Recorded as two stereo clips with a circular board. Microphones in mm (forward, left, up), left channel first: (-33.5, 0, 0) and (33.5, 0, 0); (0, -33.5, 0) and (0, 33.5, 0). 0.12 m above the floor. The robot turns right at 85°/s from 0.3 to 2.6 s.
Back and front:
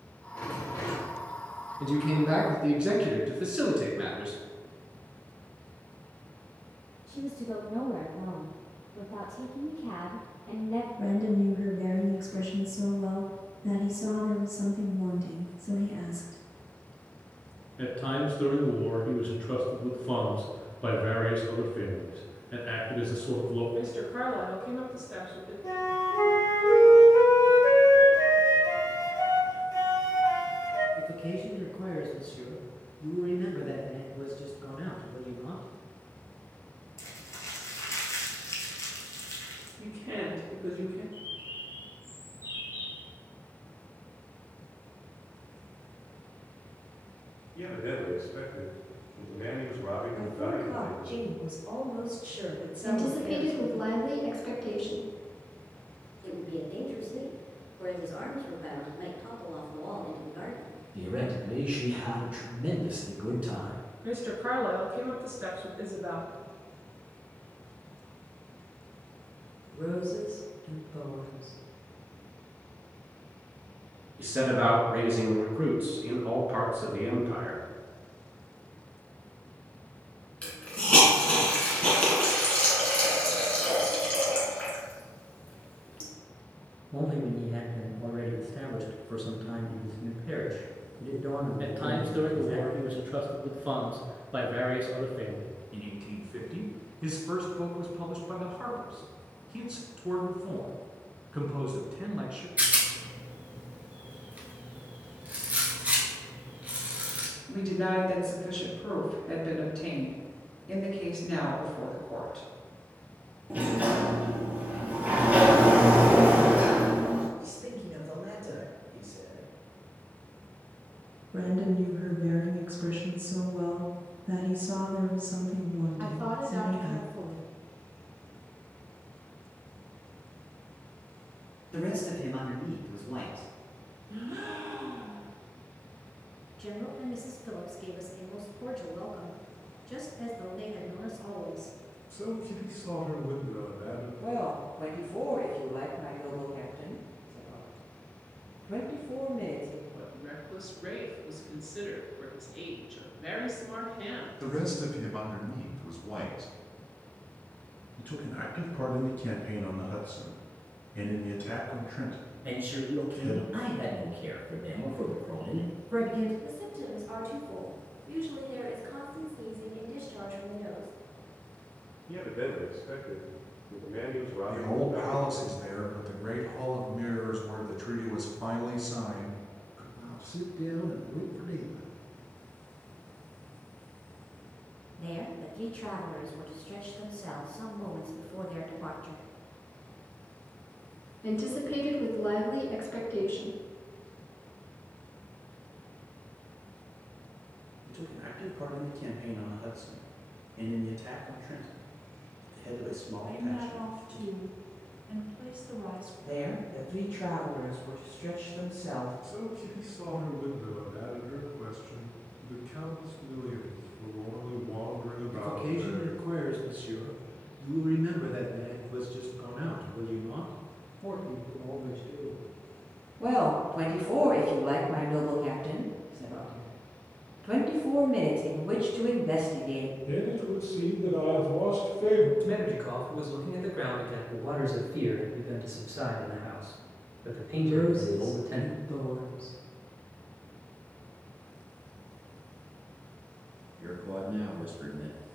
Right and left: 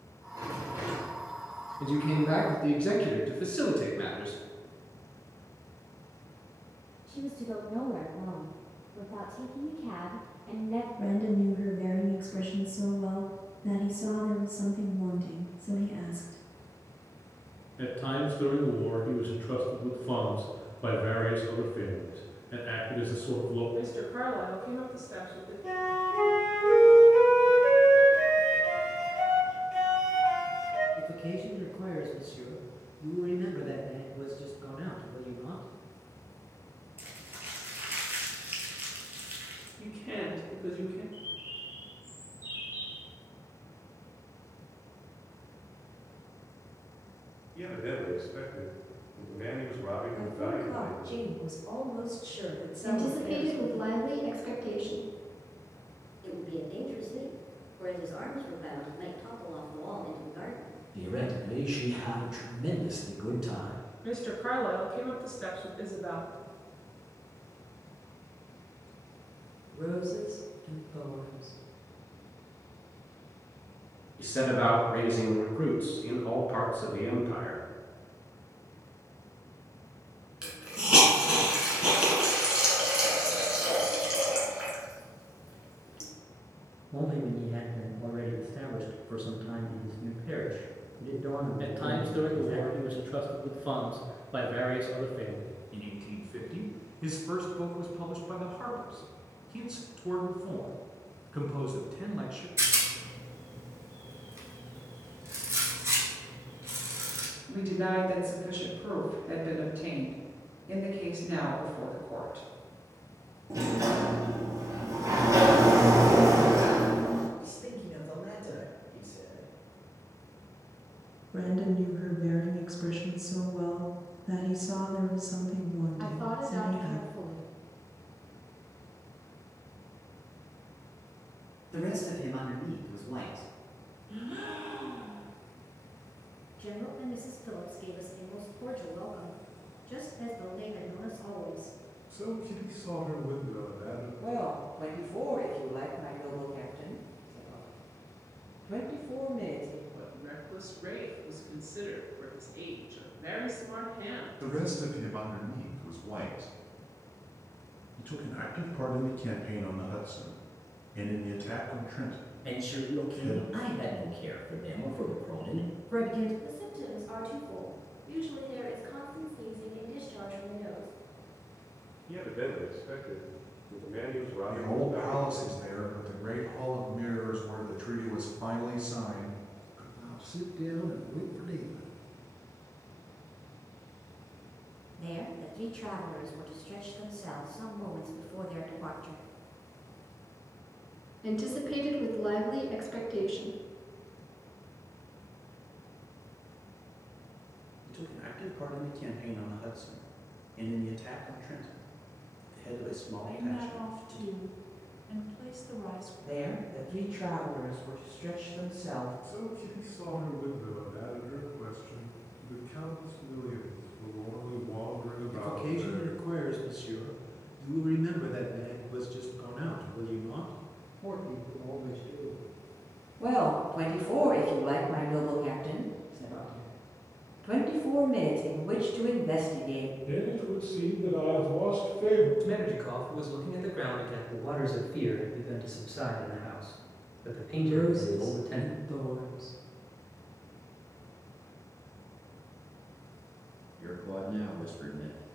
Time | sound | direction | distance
0.3 | a rattle | 120° left | 1.8 m
1.8 | a man speaking | 115° right | 1.1 m
7.1 | a woman speaking | 160° left | 1.9 m
11.0 | a woman speaking | 150° right | 2.0 m
17.8 | a man speaking | 125° right | 1.4 m
23.7 | a woman speaking | 75° left | 1.4 m
25.6 | a flute | 170° left | 1.0 m
31.0 | a man speaking | 135° left | 1.1 m
37.0 | crumpling | 150° left | 1.0 m
39.8 | a woman speaking | 15° left | 1.9 m
41.1 | a bird | 40° left | 0.8 m
47.5 | a man speaking | 170° right | 1.9 m
50.1 | a woman speaking | 65° left | 1.6 m
52.8 | a woman speaking | 115° left | 1.1 m
56.2 | a woman speaking | 150° right | 1.6 m
60.9 | a man speaking | 30° left | 1.8 m
64.0 | a woman speaking | 15° right | 1.4 m
69.7 | a woman speaking | 135° left | 1.4 m
74.2 | a man speaking | 40° right | 1.5 m
80.4 | a hiss | 145° left | 1.3 m
86.9 | a man speaking | 95° left | 1.2 m
91.6 | a man speaking | 45° left | 1.2 m
95.7 | a man speaking | 40° left | 1.0 m
102.6 | a rattle | 60° left | 1.1 m
107.5 | a woman speaking | 110° left | 1.7 m
113.5 | a sliding door | 65° left | 0.7 m
117.4 | a man speaking | 35° right | 2.0 m
121.3 | a woman speaking | 15° left | 1.4 m
126.0 | a woman speaking | 15° right | 1.4 m
131.7 | a man speaking | 130° right | 1.4 m
134.1 | a gasp | 20° left | 1.8 m
136.6 | a woman speaking | 110° right | 1.2 m
142.1 | a man speaking | 140° left | 1.5 m
144.2 | a woman speaking | 160° right | 1.4 m
149.9 | a woman speaking | 95° left | 1.4 m
154.4 | a man speaking | 105° left | 1.3 m
158.0 | a man speaking | 135° right | 1.9 m
162.4 | a man speaking | straight ahead | 1.3 m
166.4 | a woman speaking | 30° left | 1.7 m
172.1 | a man speaking | 160° left | 1.2 m
174.5 | a man speaking | 75° left | 1.1 m
179.9 | a man speaking | 170° left | 1.4 m
185.0 | a woman speaking | 150° right | 1.1 m
191.2 | a woman speaking | straight behind | 1.2 m
197.9 | a man speaking | 10° right | 1.7 m
203.2 | a woman speaking | straight ahead | 1.1 m
206.2 | a woman speaking | 160° left | 1.6 m
209.2 | a man speaking | 75° right | 1.6 m
215.3 | a man speaking | 15° left | 1.3 m
221.0 | a man speaking | 155° right | 1.4 m
223.2 | a woman speaking | 45° left | 1.5 m
230.1 | a man speaking | 155° right | 2.0 m
232.4 | a man speaking | 160° right | 1.3 m
234.3 | a man speaking | 15° right | 1.9 m
237.6 | a woman speaking | 175° left | 1.1 m
243.8 | a man speaking | 30° right | 1.2 m